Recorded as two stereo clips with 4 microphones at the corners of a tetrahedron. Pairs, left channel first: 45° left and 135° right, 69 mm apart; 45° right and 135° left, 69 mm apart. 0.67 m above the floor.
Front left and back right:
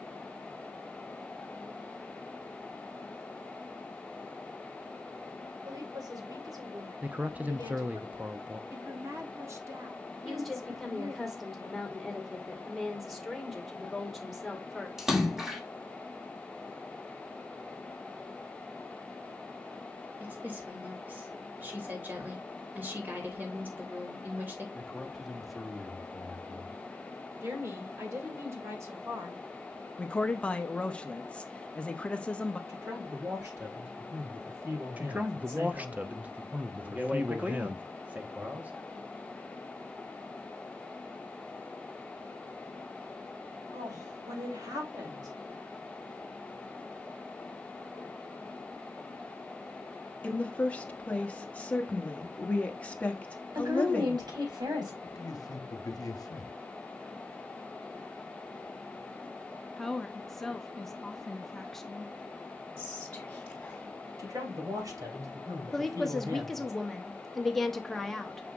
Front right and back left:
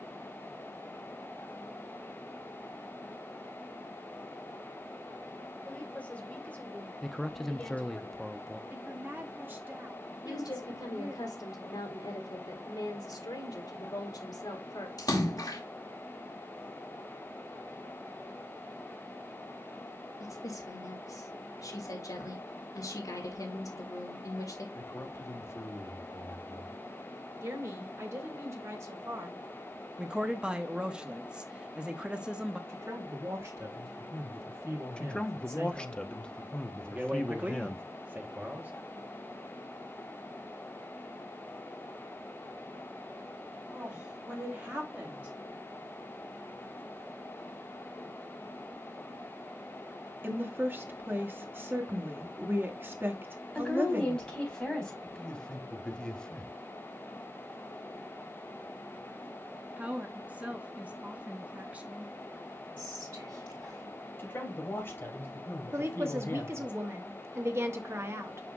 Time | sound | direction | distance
5.7 | a woman speaking | 115° right | 2.5 m
7.0 | a man speaking | 125° right | 0.5 m
8.7 | a woman speaking | 170° right | 1.5 m
10.2 | a woman speaking | 45° right | 2.5 m
15.0 | a splash | 50° right | 1.7 m
20.2 | a woman speaking | 70° right | 3 m
24.7 | a man speaking | 45° right | 1.4 m
27.4 | a woman speaking | straight behind | 2.5 m
30.0 | a man speaking | 90° left | 0.8 m
32.7 | a man speaking | straight behind | 2 m
35.0 | a man speaking | 100° right | 0.7 m
36.8 | a man speaking | 175° left | 1.3 m
43.7 | a woman speaking | 155° right | 4.5 m
50.2 | a woman speaking | 105° left | 1.2 m
53.5 | a woman speaking | 125° right | 4 m
55.0 | a man speaking | 30° left | 1.0 m
59.8 | a woman speaking | 125° left | 0.8 m
62.8 | whispering | 110° left | 1.9 m
64.2 | a man speaking | 100° right | 2.5 m
65.7 | a woman speaking | 130° left | 1.1 m